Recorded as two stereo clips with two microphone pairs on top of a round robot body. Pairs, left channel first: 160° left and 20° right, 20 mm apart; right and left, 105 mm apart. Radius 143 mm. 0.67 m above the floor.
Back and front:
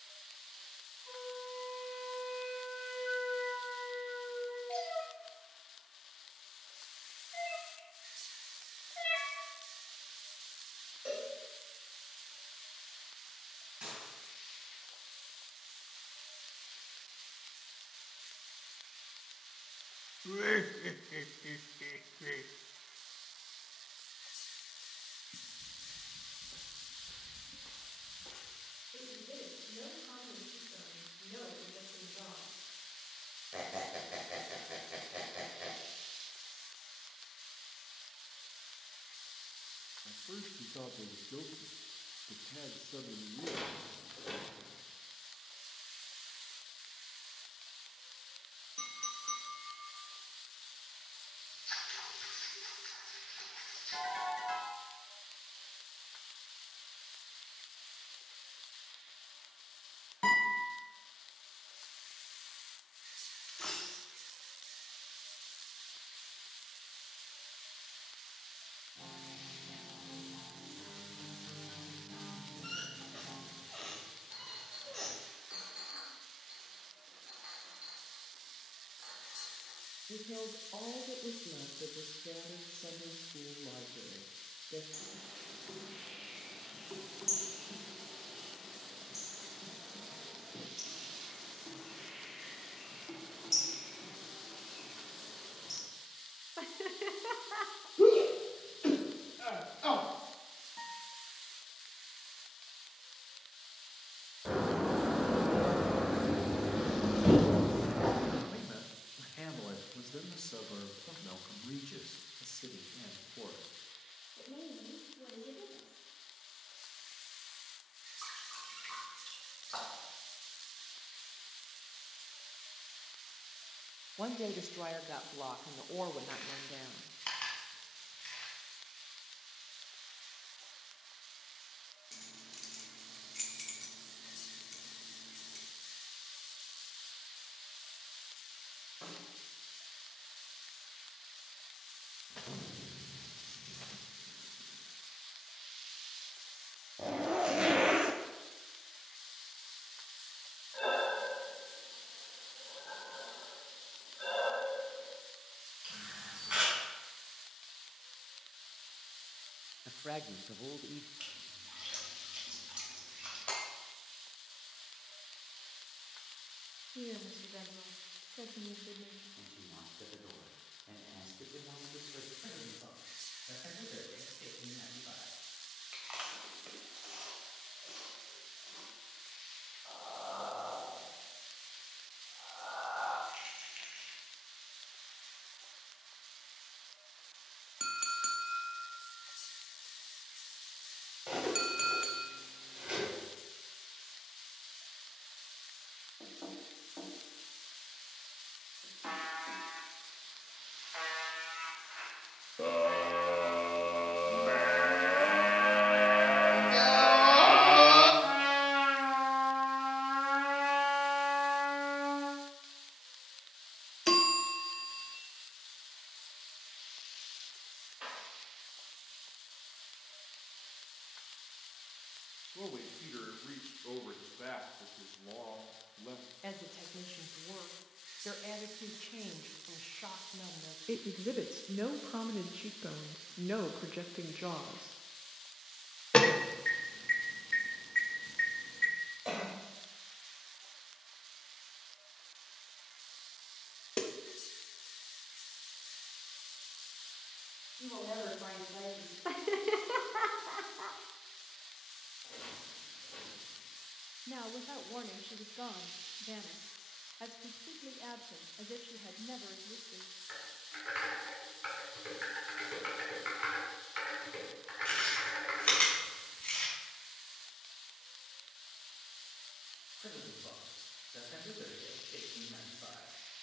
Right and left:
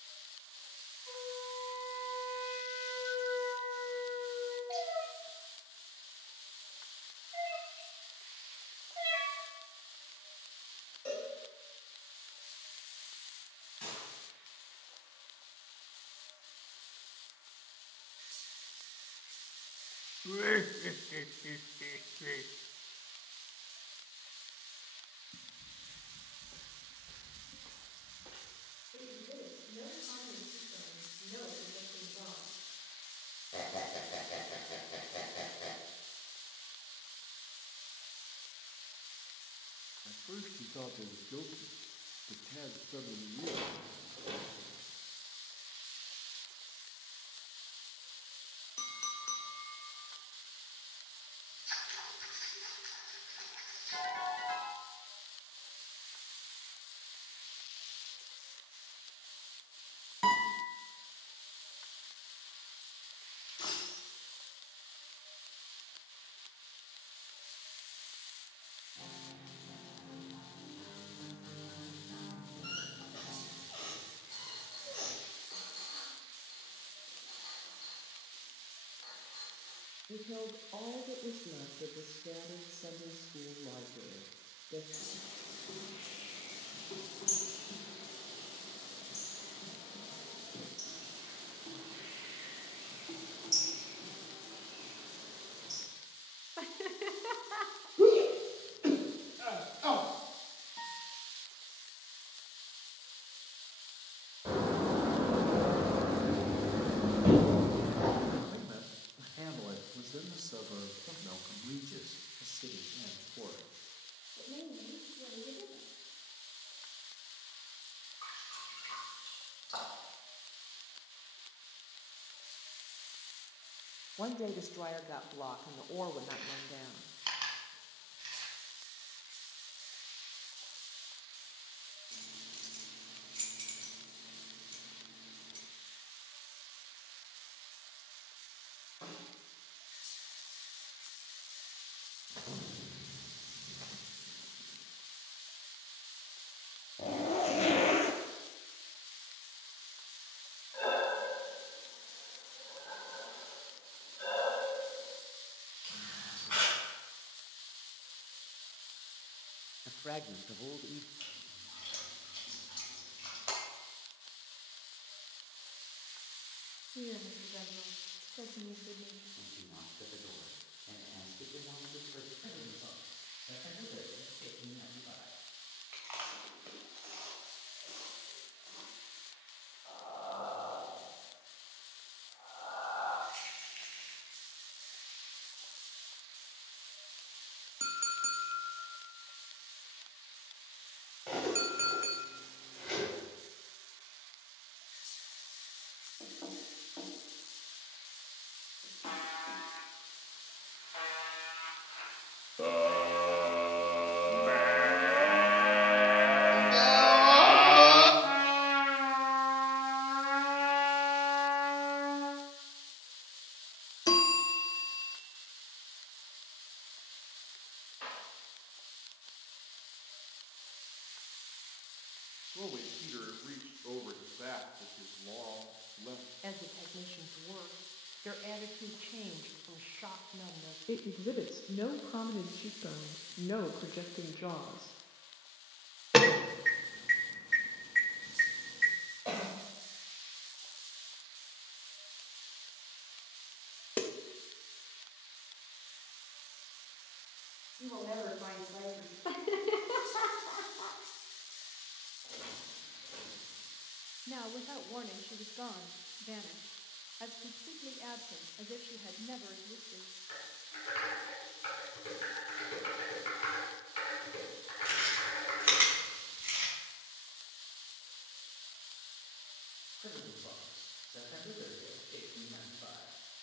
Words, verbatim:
At first he thought they were joking, but Tad suddenly realized. It held all that was left of the scattered Sunday school library. The was in the suburb of Malcolm Regis, a city and port. But mainly, what is it in it? One day this dryer got blocked and the ore would not run down. A fragment of old Eden. Here, Mister Devereaux, said he in good nature. And she knocked at the door and asked if they wanted to search. Slowly, Peter reached over his back with his long left. As the technicians worked, their attitude changed from shocked numbness. It exhibits no prominent cheekbones, no projecting jaws. You will never find ciphers. Now, without warning, she was gone, vanished, as completely absent as if she had never existed. President's Office, September thirtieth, eighteen ninety-five.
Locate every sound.
1.1 s a flute: 25° right, 4.5 m
4.7 s a cat meowing: 150° left, 1.0 m
11.1 s a cowbell: 10° right, 4 m
13.8 s dishes clattering: 10° right, 3.5 m
20.2 s laughter: 175° right, 0.5 m
25.3 s footsteps: 170° left, 1.0 m
28.9 s a woman speaking: 145° right, 3.5 m
33.5 s a squeak: 45° right, 1.2 m
40.0 s a man speaking: 165° right, 0.8 m
43.4 s a rattle: 60° left, 1.5 m
48.8 s a clink: 155° right, 1.2 m
51.5 s scissors: 170° left, 4 m
53.9 s a ringtone: 25° left, 4.5 m
60.2 s a guitar: 175° right, 1.5 m
63.5 s a dropped coin: 135° right, 0.5 m
69.0 s a guitar: 15° left, 3.5 m
72.6 s a squeak: 125° right, 0.6 m
74.3 s a clink: 40° right, 1.8 m
80.1 s a woman speaking: 135° left, 0.9 m
84.9 s a bird: 105° right, 1.0 m
90.8 s a bird: 45° left, 1.9 m
96.6 s laughter: 25° left, 0.8 m
98.0 s a shout: 155° left, 2 m
100.8 s a guitar: 160° right, 1.4 m
104.5 s a door slam: 30° left, 3 m
108.5 s a man speaking: 105° left, 1.2 m
114.4 s a woman speaking: straight behind, 1.8 m
118.2 s dripping: 140° right, 4 m
124.2 s a woman speaking: 35° right, 0.8 m
126.3 s chewing: 140° left, 0.9 m
132.1 s keys jangling: 60° left, 1.6 m
139.0 s a snare drum: 140° right, 3 m
142.3 s an explosion: 90° left, 1.1 m
147.0 s a zipper: 65° right, 0.7 m
150.7 s breathing: 160° right, 1.3 m
155.8 s a camera shutter: 10° right, 4 m
159.8 s a man speaking: 5° right, 0.5 m
161.2 s a splash: 45° right, 1.9 m
163.5 s breaking glass: 160° left, 2.5 m
166.9 s a woman speaking: 15° right, 1.0 m
169.4 s a man speaking: 10° right, 1.8 m
172.4 s a man speaking: 90° right, 2.5 m
175.9 s chewing: 20° left, 1.1 m
179.8 s breathing: 60° right, 1.9 m
183.3 s keys jangling: 15° right, 1.3 m
187.8 s a clink: 35° left, 0.8 m
191.3 s cutlery clinking: straight ahead, 3 m
196.2 s knocking: 5° left, 1.1 m
199.0 s a buzzer: 60° right, 1.7 m
202.6 s a scream: straight behind, 1.0 m
208.2 s a trumpet: 25° right, 3.5 m
214.1 s a bell: 135° right, 0.7 m
218.0 s a clap: 10° right, 4 m
222.4 s a man speaking: 120° left, 1.3 m
226.4 s a woman speaking: 90° left, 1.1 m
230.9 s a woman speaking: 45° right, 0.6 m
236.1 s an alarm: 170° left, 1.1 m
239.2 s a cough: 25° left, 3.5 m
244.0 s a snare drum: 170° right, 0.9 m
247.8 s a woman speaking: 160° left, 3 m
249.2 s laughter: 70° right, 0.9 m
252.2 s a rattle: 165° left, 3.5 m
254.3 s a woman speaking: 20° left, 0.8 m
260.3 s typing on a keyboard: 55° right, 2.5 m
264.9 s chewing: 160° left, 1.9 m
270.0 s a man speaking: 140° right, 3 m